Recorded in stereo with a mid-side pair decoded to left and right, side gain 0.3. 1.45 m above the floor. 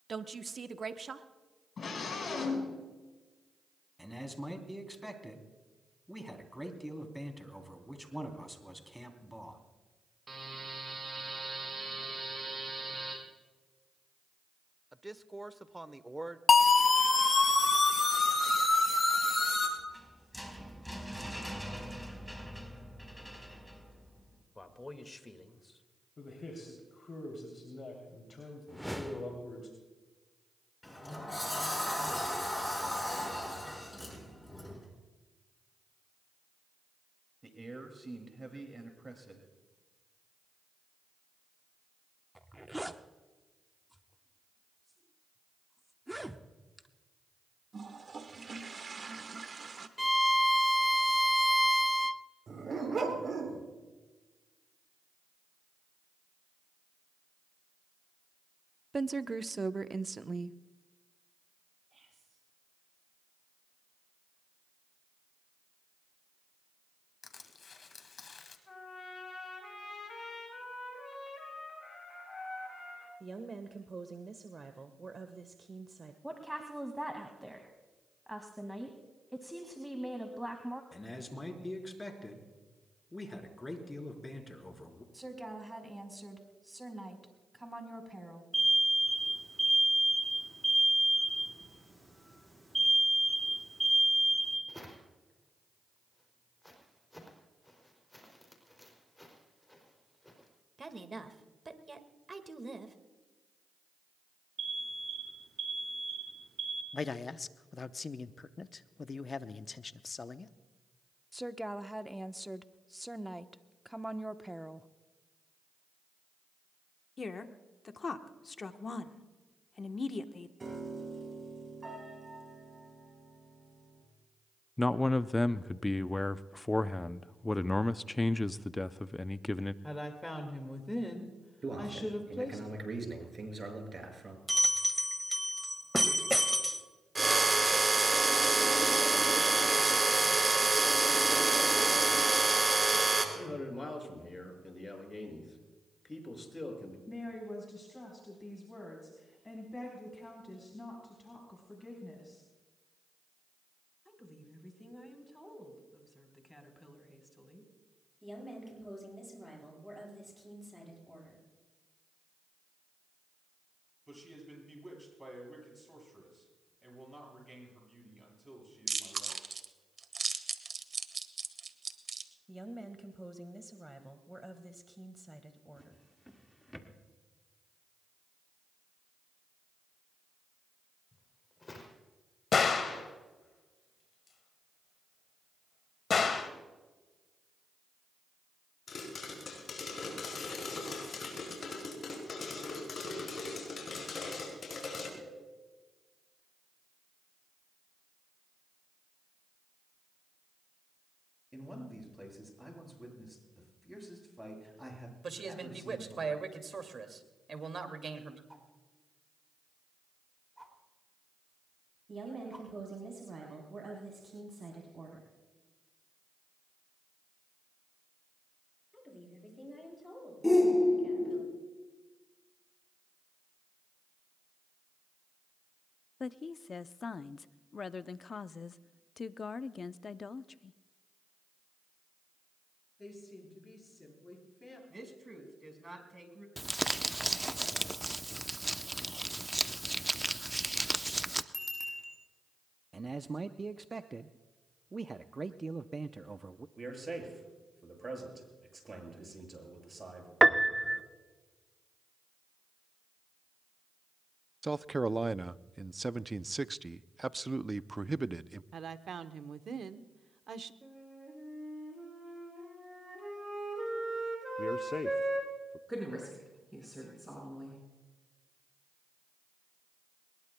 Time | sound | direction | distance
0.1 | a woman speaking | 50° right | 1.0 m
1.8 | a scream | 65° left | 5.5 m
4.0 | a man speaking | straight ahead | 3.5 m
10.3 | a buzzer | 30° right | 7.5 m
14.9 | a man speaking | 10° right | 1.1 m
16.5 | a siren | 60° left | 3 m
19.8 | a rattle | 10° left | 4.5 m
24.6 | a man speaking | 35° left | 2.0 m
26.2 | a man speaking | 60° left | 3 m
28.7 | a whoosh | 10° left | 0.9 m
30.8 | a sliding door | 20° left | 5.5 m
37.4 | a man speaking | 25° right | 2.5 m
42.4 | a zipper | 5° right | 1.0 m
47.7 | a toilet flushing | 45° right | 1.2 m
50.0 | a violin | 5° left | 0.7 m
52.5 | a dog barking | 55° right | 3 m
58.9 | a woman speaking | 35° right | 0.8 m
61.9 | whispering | 50° right | 8 m
67.2 | crushing | 65° left | 2.0 m
68.7 | a trumpet | 50° left | 6.5 m
73.2 | a woman speaking | 40° right | 1.3 m
76.2 | a woman speaking | straight ahead | 2 m
80.9 | a man speaking | 35° left | 4 m
85.1 | a woman speaking | 10° right | 4.5 m
88.5 | an alarm | 10° right | 6.5 m
94.7 | footsteps | 15° left | 4.5 m
100.8 | a woman speaking | 35° right | 1.8 m
104.6 | an alarm | 70° right | 4.5 m
106.9 | a man speaking | 50° left | 0.8 m
111.3 | a woman speaking | straight ahead | 1.0 m
117.2 | a woman speaking | 55° left | 1.2 m
120.6 | a piano | 35° right | 7 m
124.8 | a man speaking | 30° left | 0.5 m
129.8 | a woman speaking | 20° left | 2 m
131.6 | a man speaking | 35° right | 6 m
134.5 | a bell | 5° left | 1.8 m
137.2 | a drill | 30° right | 3 m
143.3 | a man speaking | 35° left | 6 m
147.1 | a woman speaking | 35° left | 4 m
154.1 | a woman speaking | 15° left | 4 m
158.2 | a woman speaking | 10° left | 9.5 m
164.1 | a man speaking | 10° right | 9 m
168.9 | chewing | 50° right | 1.4 m
172.5 | a woman speaking | 5° right | 1.6 m
175.8 | a drawer | 10° left | 1.8 m
181.1 | footsteps | 35° left | 5 m
182.5 | a gunshot | 65° left | 1.4 m
188.9 | a pop | 70° left | 5 m
195.2 | a cowbell | 55° left | 8.5 m
201.5 | a man speaking | straight ahead | 8 m
205.2 | a man speaking | 50° right | 2.5 m
208.5 | a whoosh | 5° right | 3.5 m
212.1 | a woman speaking | 45° right | 4 m
218.9 | a woman speaking | 25° left | 9 m
220.4 | a shout | 20° left | 5.5 m
226.2 | a woman speaking | 60° left | 0.6 m
233.0 | a woman speaking | 35° left | 9 m
234.9 | a man speaking | 25° right | 5 m
236.6 | crumpling | 10° right | 0.7 m
241.5 | a bicycle bell | 35° left | 7.5 m
242.9 | a man speaking | 30° right | 0.6 m
246.8 | a man speaking | 35° right | 7.5 m
250.4 | a piano | 10° right | 1.0 m
254.6 | a man speaking | 20° right | 0.5 m
258.7 | a woman speaking | 65° right | 0.9 m
260.8 | a flute | 20° right | 7.5 m
264.6 | a man speaking | 45° left | 0.7 m
265.9 | a woman speaking | 5° right | 5 m